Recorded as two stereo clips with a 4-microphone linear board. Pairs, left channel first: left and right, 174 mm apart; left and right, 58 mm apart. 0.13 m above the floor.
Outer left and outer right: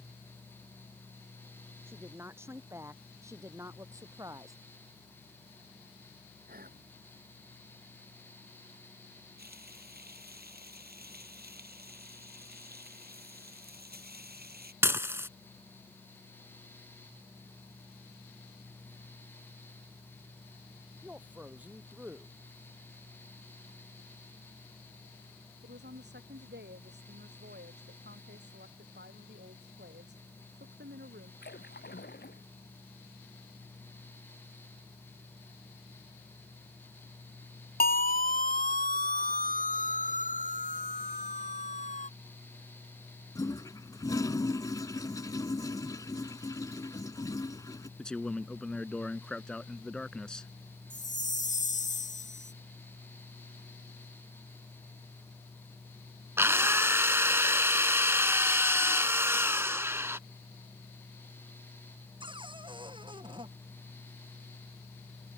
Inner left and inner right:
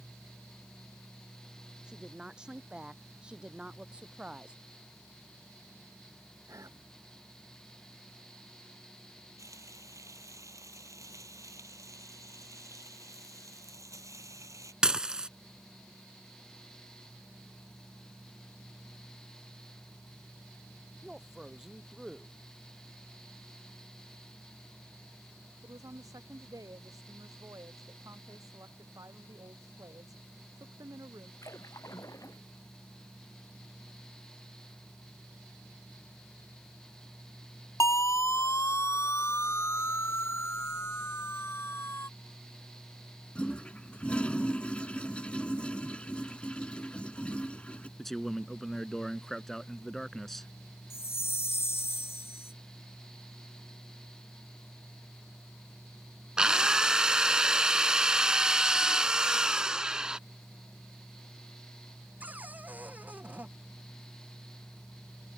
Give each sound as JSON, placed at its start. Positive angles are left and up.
{"t": 1.9, "sound": "a woman speaking", "side_deg": -15}
{"t": 6.5, "sound": "whispering", "side_deg": -60}
{"t": 9.4, "sound": "frying", "side_deg": -65}
{"t": 14.8, "sound": "dishes clattering", "side_deg": -15}
{"t": 21.0, "sound": "a man speaking", "side_deg": -10}
{"t": 25.6, "sound": "a woman speaking", "side_deg": -80}
{"t": 31.4, "sound": "a splash", "side_deg": 70}
{"t": 37.8, "sound": "a siren", "side_deg": 60}
{"t": 43.4, "sound": "a toilet flushing", "side_deg": 20}
{"t": 48.0, "sound": "a man speaking", "side_deg": 5}
{"t": 50.9, "sound": "a chime", "side_deg": 45}
{"t": 56.4, "sound": "a drill", "side_deg": -15}
{"t": 62.2, "sound": "a cupboard door", "side_deg": -30}